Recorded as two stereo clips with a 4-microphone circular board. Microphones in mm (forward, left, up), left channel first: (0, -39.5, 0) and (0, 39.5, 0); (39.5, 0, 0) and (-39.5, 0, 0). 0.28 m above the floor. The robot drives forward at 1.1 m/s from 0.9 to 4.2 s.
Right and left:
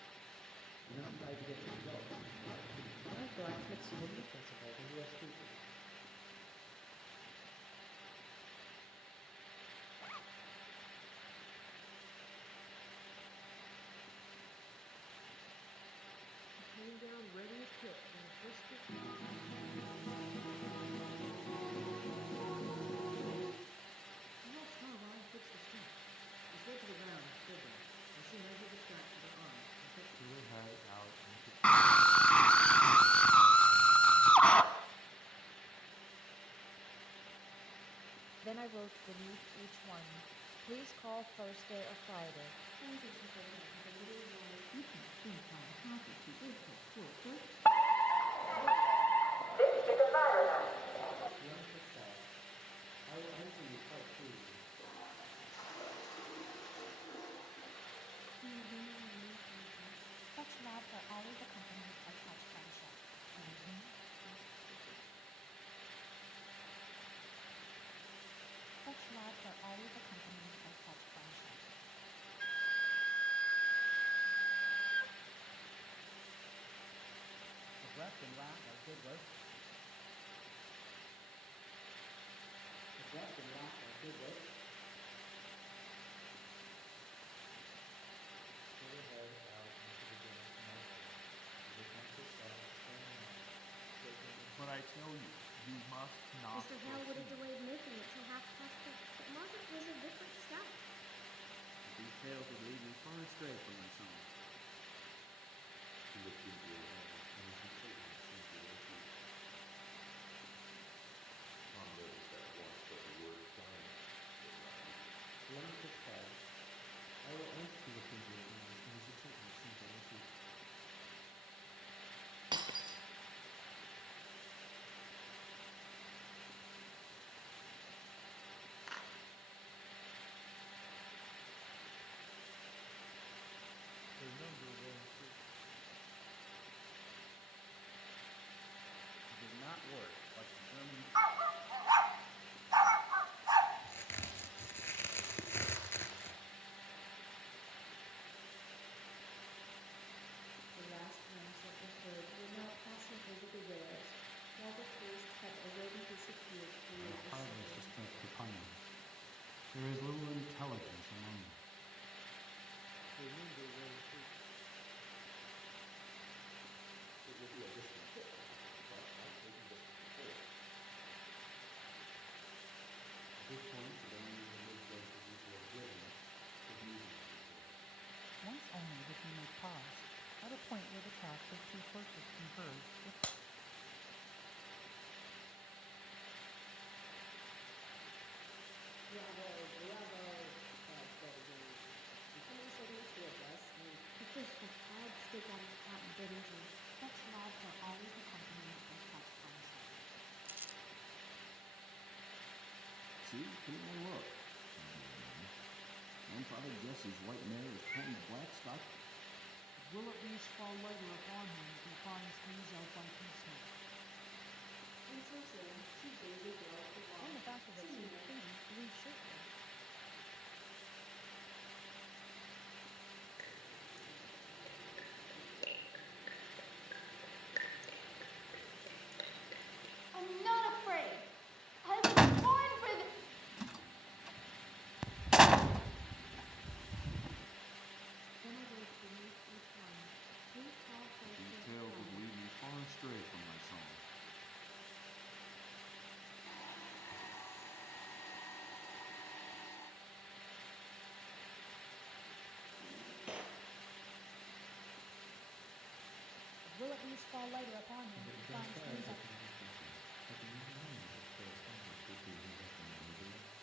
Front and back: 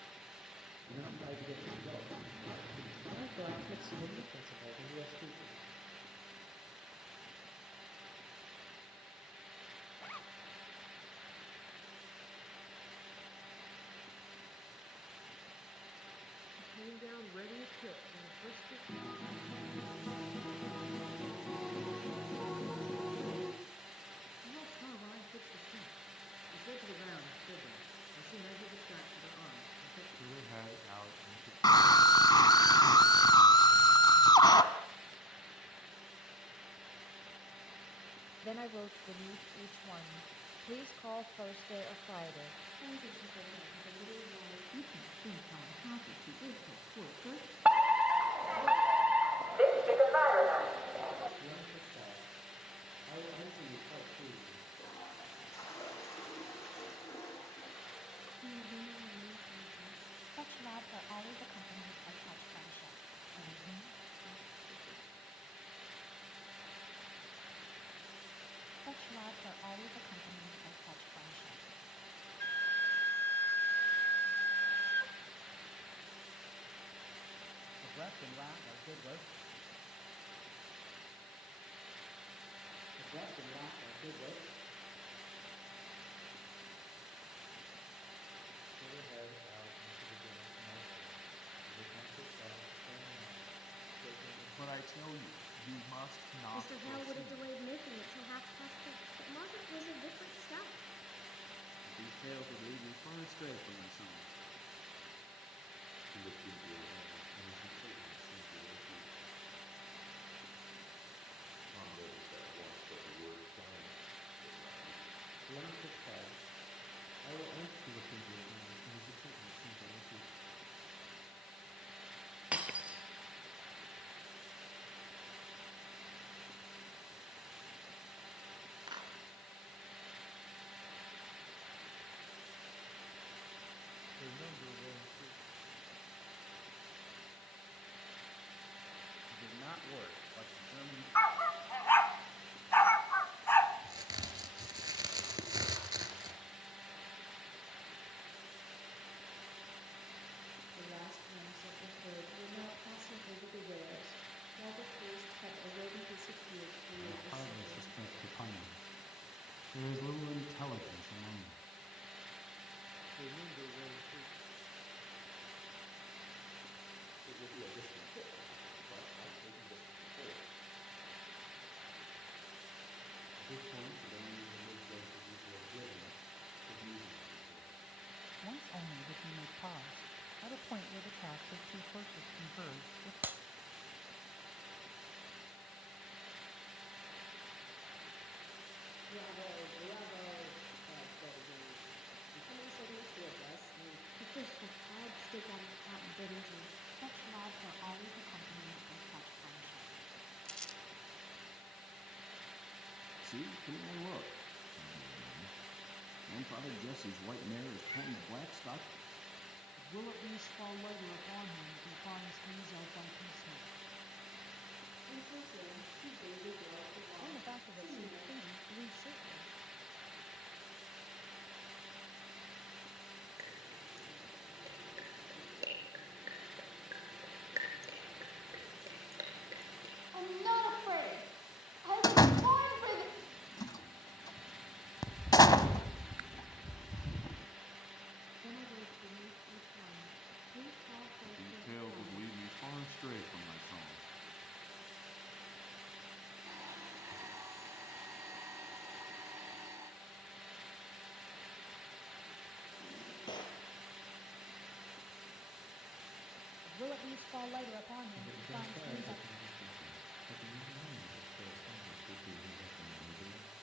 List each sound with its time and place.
0.9 s a man speaking: 145° right, 5 m; by 2.9 s 155° right, 7 m
3.0 s a man speaking: 165° right, 4.5 m; by 5.6 s 170° right, 5.5 m
10.0 s a zipper: 50° right, 1.0 m
16.5 s a woman speaking: 70° right, 3 m
18.9 s a guitar: 80° right, 8 m
24.4 s a man speaking: 60° left, 4.5 m
30.2 s a man speaking: 105° right, 2 m
31.6 s a scream: 15° right, 2 m
38.4 s a woman speaking: 30° right, 1.2 m
42.8 s a woman speaking: 115° left, 7.5 m
44.7 s a woman speaking: 95° right, 3.5 m
47.6 s a fire alarm: 125° right, 2.5 m
51.4 s a man speaking: 155° left, 8.5 m
54.7 s a toilet flushing: 50° right, 6.5 m
58.4 s a woman speaking: 135° right, 3 m
60.4 s a woman speaking: 55° right, 1.7 m
63.4 s a woman speaking: 65° left, 7.5 m
68.8 s a woman speaking: 65° right, 1.3 m
72.4 s a flute: 25° right, 0.9 m
77.8 s a man speaking: 125° left, 1.6 m
83.0 s a man speaking: 125° right, 9.5 m
88.8 s a man speaking: 115° left, 6.5 m
94.6 s a woman speaking: 25° right, 1.5 m
96.5 s a woman speaking: 45° left, 2.5 m
101.9 s a man speaking: 35° left, 2.5 m
106.1 s a man speaking: 40° left, 5.5 m
111.7 s a man speaking: 145° right, 9.5 m
115.5 s a man speaking: 60° right, 5.5 m
117.9 s a man speaking: 70° right, 2.5 m
122.5 s breaking glass: 105° left, 2.5 m
128.9 s a clap: straight behind, 2.5 m
134.2 s a man speaking: 165° right, 1.5 m
139.3 s a man speaking: 65° right, 1.6 m
141.2 s a dog barking: 60° left, 1.2 m
143.8 s a crack: 150° right, 3 m
150.8 s a woman speaking: 150° right, 6 m
156.9 s a man speaking: 15° left, 2.5 m
163.2 s a man speaking: 95° right, 3 m
167.3 s a man speaking: 75° left, 8.5 m
173.4 s a man speaking: 140° left, 9.5 m
178.4 s a woman speaking: 50° right, 1.0 m
183.2 s a clap: 150° right, 0.8 m
189.1 s a woman speaking: 40° right, 4.5 m
194.2 s a woman speaking: 40° left, 3 m
197.0 s a woman speaking: 120° left, 3 m
200.4 s crumpling: 65° left, 1.2 m
203.2 s a man speaking: 95° left, 1.7 m
207.9 s a cat meowing: 25° right, 2.5 m
209.8 s a woman speaking: 10° right, 2.5 m
215.1 s a woman speaking: 170° left, 9.5 m
217.2 s a woman speaking: 170° right, 1.2 m
223.4 s dripping: 135° right, 5 m
230.1 s a shout: straight behind, 2.5 m
232.0 s a door slam: 10° left, 1.3 m
238.4 s a woman speaking: 145° left, 2.5 m
241.2 s a man speaking: 60° right, 2.5 m
246.5 s a blender: 140° right, 2.5 m
252.8 s a drawer: 15° left, 3 m
256.7 s a woman speaking: 125° left, 1.6 m
258.1 s a man speaking: 135° left, 6.5 m